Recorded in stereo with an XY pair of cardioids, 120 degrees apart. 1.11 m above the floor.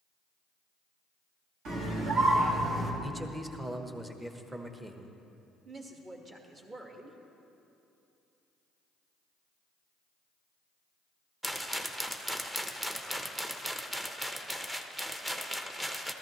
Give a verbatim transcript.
Each of these columns was a gift from a king. Missus Woodchuck is worried.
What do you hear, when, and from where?
1.6 s a scream: 70° right, 2.5 m; by 2.9 s 40° right, 2 m
3.0 s a man speaking: 15° right, 1.0 m
5.7 s a woman speaking: 30° right, 1.5 m
11.4 s a rattle: 10° right, 0.8 m